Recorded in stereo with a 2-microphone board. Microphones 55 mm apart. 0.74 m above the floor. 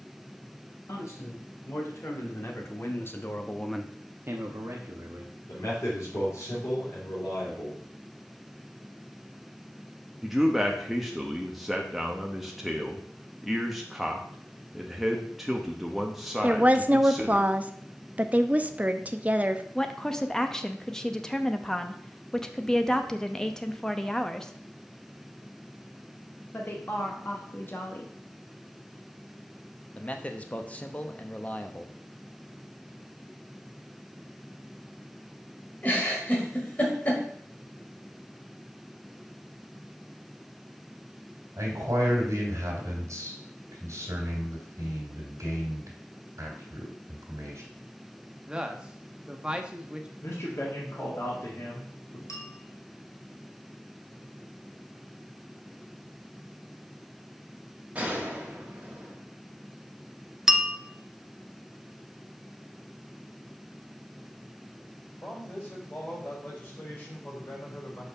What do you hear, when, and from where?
0.9 s a man speaking: 60° left (ahead or behind), 3 m; by 5.3 s 70° right (ahead or behind), 1.5 m
5.5 s a man speaking: 65° left (ahead or behind), 2.5 m
10.2 s a man speaking: 5° right (ahead or behind), 0.8 m
16.4 s a woman speaking: 30° right (ahead or behind), 0.5 m
19.8 s a woman speaking: 10° left (ahead or behind), 0.6 m
26.5 s a woman speaking: 40° left (ahead or behind), 0.9 m
29.9 s a man speaking: 25° left (ahead or behind), 0.7 m
35.8 s a giggle: 35° left (ahead or behind), 1.7 m
41.6 s a man speaking: 65° right (ahead or behind), 2.5 m
48.5 s a man speaking: 15° right (ahead or behind), 0.7 m
50.2 s a man speaking: 55° left (ahead or behind), 1.8 m
52.3 s a bell: 70° left (ahead or behind), 1.5 m
58.0 s a gunshot: 25° right (ahead or behind), 1.7 m
60.5 s a bell: 5° right (ahead or behind), 0.6 m
65.2 s a man speaking: 40° left (ahead or behind), 3.5 m